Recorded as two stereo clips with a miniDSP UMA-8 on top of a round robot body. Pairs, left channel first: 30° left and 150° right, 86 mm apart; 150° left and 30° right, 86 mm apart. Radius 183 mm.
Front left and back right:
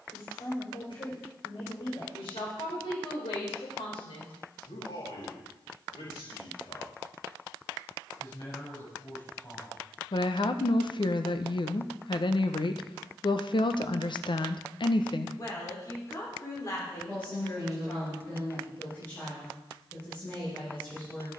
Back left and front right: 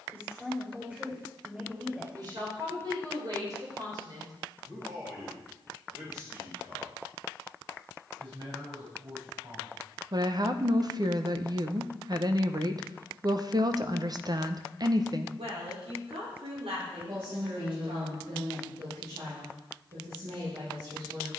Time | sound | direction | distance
0.1 | a woman speaking | 40° left | 5.5 m
2.1 | a woman speaking | 15° left | 4.5 m
4.7 | a man speaking | 30° left | 6.5 m
8.2 | a man speaking | 5° left | 6.5 m
10.1 | a woman speaking | 10° left | 1.1 m
15.4 | a woman speaking | 20° right | 4.5 m
17.0 | a woman speaking | 35° right | 6.5 m